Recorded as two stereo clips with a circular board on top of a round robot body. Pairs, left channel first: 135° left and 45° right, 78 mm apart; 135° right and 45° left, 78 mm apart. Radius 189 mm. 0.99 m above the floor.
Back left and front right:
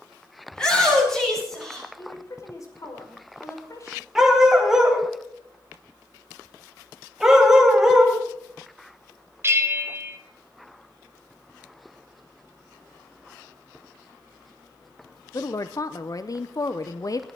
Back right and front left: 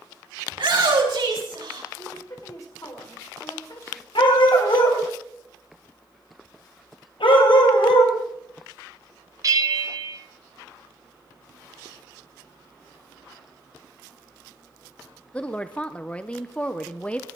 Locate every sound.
0.5 s a shout: 55° left, 4.5 m; by 1.9 s 50° left, 5.5 m
2.0 s a woman speaking: straight behind, 5 m
4.2 s a dog barking: 130° right, 2.5 m
9.4 s a bell: 10° left, 1.6 m
15.3 s a woman speaking: 155° left, 0.9 m